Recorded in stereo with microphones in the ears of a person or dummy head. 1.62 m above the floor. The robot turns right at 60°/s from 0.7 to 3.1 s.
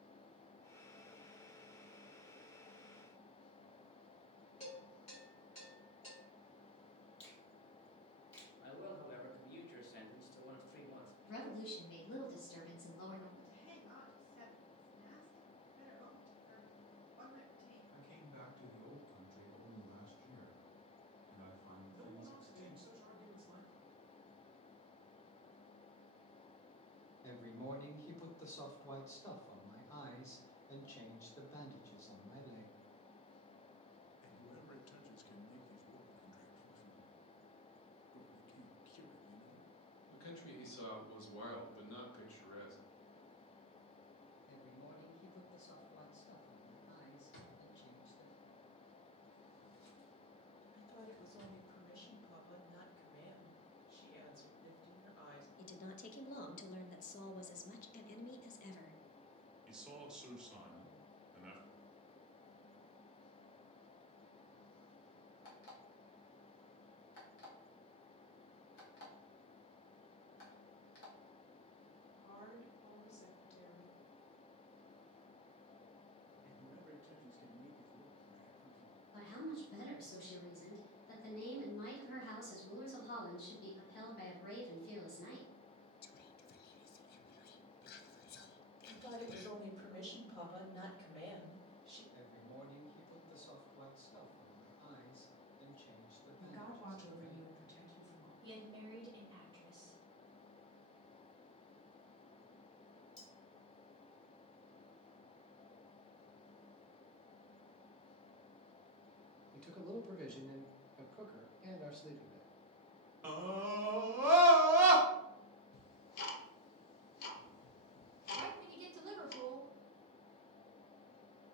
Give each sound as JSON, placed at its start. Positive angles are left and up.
{"t": 4.6, "sound": "dishes clattering", "side_deg": 45, "distance_m": 1.8}
{"t": 7.2, "sound": "a finger snap", "side_deg": 5, "distance_m": 0.8}
{"t": 8.6, "sound": "a man speaking", "side_deg": 45, "distance_m": 1.2}
{"t": 11.2, "sound": "a woman speaking", "side_deg": 60, "distance_m": 1.1}
{"t": 13.4, "sound": "a woman speaking", "side_deg": 80, "distance_m": 1.7}
{"t": 17.9, "sound": "a man speaking", "side_deg": 65, "distance_m": 2.5}
{"t": 21.9, "sound": "a man speaking", "side_deg": -15, "distance_m": 0.9}
{"t": 27.2, "sound": "a man speaking", "side_deg": 10, "distance_m": 1.0}
{"t": 34.2, "sound": "a man speaking", "side_deg": 70, "distance_m": 0.7}
{"t": 40.1, "sound": "a man speaking", "side_deg": 85, "distance_m": 1.2}
{"t": 44.5, "sound": "a man speaking", "side_deg": 50, "distance_m": 0.6}
{"t": 47.3, "sound": "a drawer", "side_deg": 60, "distance_m": 1.9}
{"t": 50.7, "sound": "a woman speaking", "side_deg": 65, "distance_m": 1.7}
{"t": 55.6, "sound": "a woman speaking", "side_deg": 35, "distance_m": 0.7}
{"t": 59.7, "sound": "a man speaking", "side_deg": -15, "distance_m": 1.0}
{"t": 65.5, "sound": "an alarm clock", "side_deg": 55, "distance_m": 1.3}
{"t": 72.2, "sound": "a woman speaking", "side_deg": 30, "distance_m": 1.0}
{"t": 76.4, "sound": "a man speaking", "side_deg": 0, "distance_m": 1.3}
{"t": 79.1, "sound": "a woman speaking", "side_deg": 60, "distance_m": 1.1}
{"t": 86.0, "sound": "whispering", "side_deg": 40, "distance_m": 0.6}
{"t": 88.9, "sound": "a woman speaking", "side_deg": 45, "distance_m": 2.5}
{"t": 92.1, "sound": "a man speaking", "side_deg": 90, "distance_m": 1.7}
{"t": 96.4, "sound": "a woman speaking", "side_deg": 25, "distance_m": 2.0}
{"t": 98.4, "sound": "a woman speaking", "side_deg": -20, "distance_m": 1.8}
{"t": 103.2, "sound": "cutlery clinking", "side_deg": 30, "distance_m": 1.5}
{"t": 109.5, "sound": "a man speaking", "side_deg": 0, "distance_m": 0.9}
{"t": 113.2, "sound": "a scream", "side_deg": -5, "distance_m": 1.0}
{"t": 115.7, "sound": "ticking", "side_deg": 45, "distance_m": 0.7}
{"t": 118.3, "sound": "a woman speaking", "side_deg": -25, "distance_m": 1.3}